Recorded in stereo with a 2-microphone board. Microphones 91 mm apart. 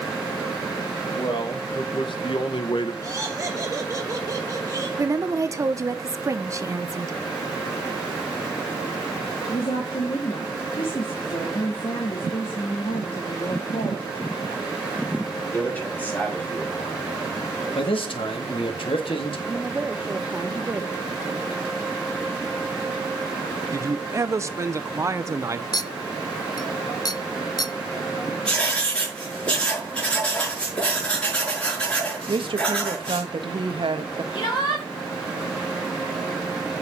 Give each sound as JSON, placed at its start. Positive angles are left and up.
{"t": 1.1, "sound": "a man speaking", "side_deg": 60, "distance_m": 1.7}
{"t": 3.0, "sound": "laughter", "side_deg": -35, "distance_m": 5.0}
{"t": 5.0, "sound": "a woman speaking", "side_deg": -35, "distance_m": 0.9}
{"t": 9.5, "sound": "a woman speaking", "side_deg": 80, "distance_m": 2.5}
{"t": 15.5, "sound": "a man speaking", "side_deg": 20, "distance_m": 6.0}
{"t": 17.8, "sound": "a man speaking", "side_deg": 80, "distance_m": 1.8}
{"t": 19.5, "sound": "a woman speaking", "side_deg": -15, "distance_m": 0.9}
{"t": 23.7, "sound": "a man speaking", "side_deg": -35, "distance_m": 0.7}
{"t": 25.7, "sound": "a clink", "side_deg": 45, "distance_m": 0.5}
{"t": 28.5, "sound": "writing", "side_deg": 15, "distance_m": 6.0}
{"t": 32.3, "sound": "a woman speaking", "side_deg": -70, "distance_m": 1.1}
{"t": 34.3, "sound": "a shout", "side_deg": 55, "distance_m": 3.5}